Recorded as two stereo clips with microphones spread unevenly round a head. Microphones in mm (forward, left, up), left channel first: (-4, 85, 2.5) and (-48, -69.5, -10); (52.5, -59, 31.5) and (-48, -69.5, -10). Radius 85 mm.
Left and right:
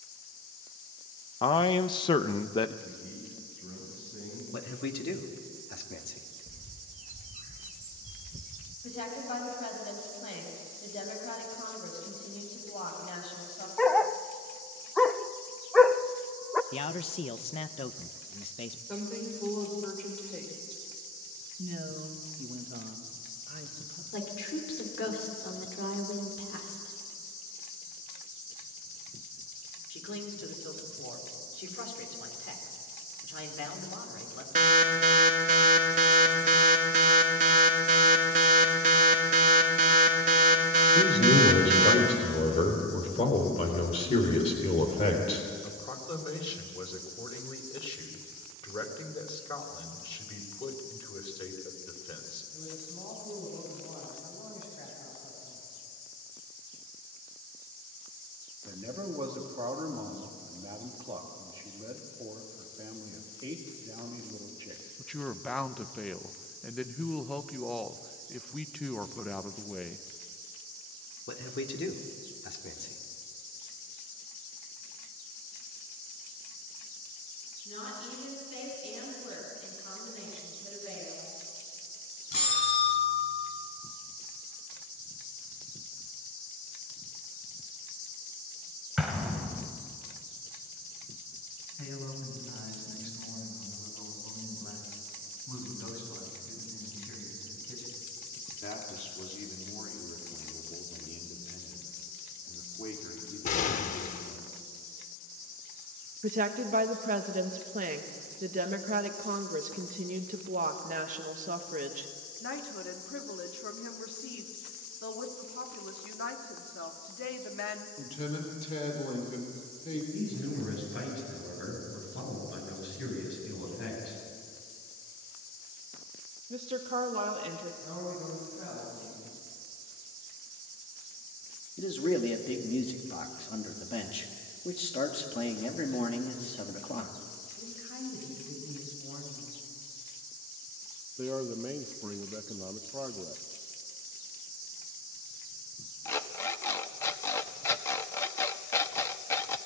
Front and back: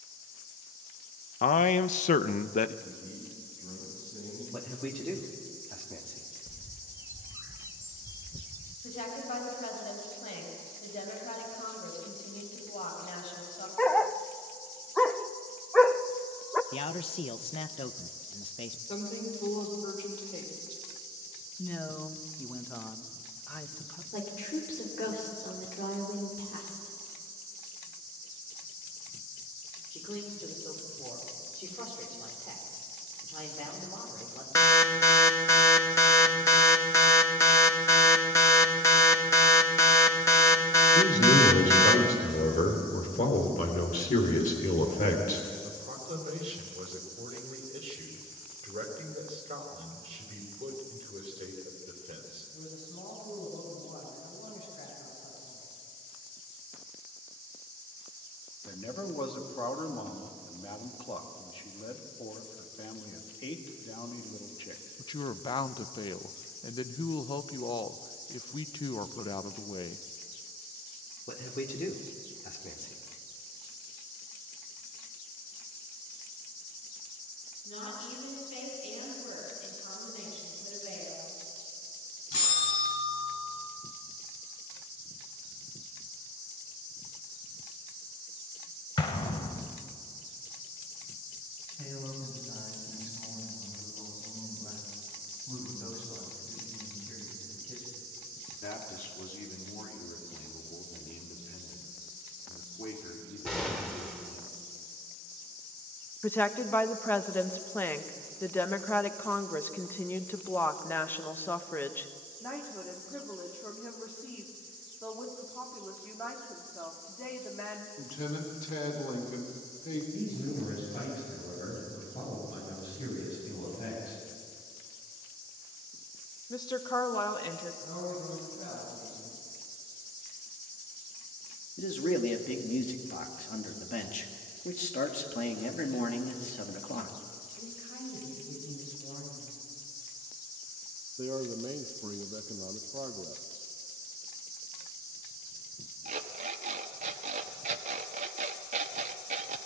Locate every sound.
1.4 s a man speaking: 10° left, 0.5 m
2.8 s a man speaking: 50° left, 6 m
4.5 s a man speaking: 95° left, 2 m
6.5 s a bird: 135° right, 0.7 m
8.8 s a woman speaking: 20° left, 4.5 m
13.8 s a dog barking: straight ahead, 0.5 m
16.7 s a man speaking: 40° left, 0.6 m
18.9 s a woman speaking: 10° right, 4.5 m
21.6 s a man speaking: 80° right, 1.3 m
24.1 s a woman speaking: 35° left, 3.5 m
29.9 s a man speaking: 80° left, 3.5 m
34.5 s an alarm: 65° right, 2 m
41.0 s a man speaking: 20° left, 3.5 m
45.6 s a man speaking: 135° left, 3 m
52.5 s a man speaking: 10° left, 7 m
58.7 s a man speaking: 40° right, 2.5 m
65.0 s a woman speaking: 20° right, 0.6 m
71.3 s a man speaking: 40° left, 2 m
77.7 s a woman speaking: 10° left, 10 m
82.3 s a bell: 20° left, 3.5 m
89.0 s an explosion: 15° right, 1.7 m
91.8 s a man speaking: 90° left, 6.5 m
98.5 s a man speaking: 20° left, 2.5 m
103.5 s an explosion: 70° left, 0.8 m
106.2 s a woman speaking: 80° right, 1.2 m
112.4 s a woman speaking: 90° left, 2 m
118.0 s a man speaking: 15° left, 4 m
120.1 s a man speaking: 65° left, 8 m
126.5 s a woman speaking: 55° right, 1.7 m
127.8 s a man speaking: 20° left, 9 m
131.8 s a man speaking: 15° left, 1.8 m
137.6 s a woman speaking: 35° left, 5 m
141.2 s a man speaking: straight behind, 0.7 m
146.1 s an alarm clock: 150° left, 0.7 m